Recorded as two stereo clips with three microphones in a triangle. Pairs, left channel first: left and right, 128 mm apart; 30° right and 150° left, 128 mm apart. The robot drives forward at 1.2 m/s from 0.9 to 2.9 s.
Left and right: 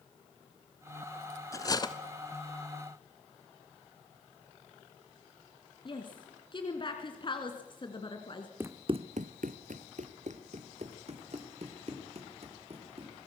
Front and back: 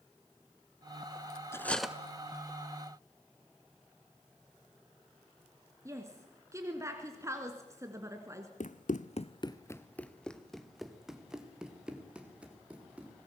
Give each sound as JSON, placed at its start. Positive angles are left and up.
{"t": 1.5, "sound": "cutlery clinking", "azimuth_deg": 35, "distance_m": 0.9}
{"t": 5.8, "sound": "a woman speaking", "azimuth_deg": 100, "distance_m": 1.7}
{"t": 8.6, "sound": "running footsteps", "azimuth_deg": -15, "distance_m": 0.8}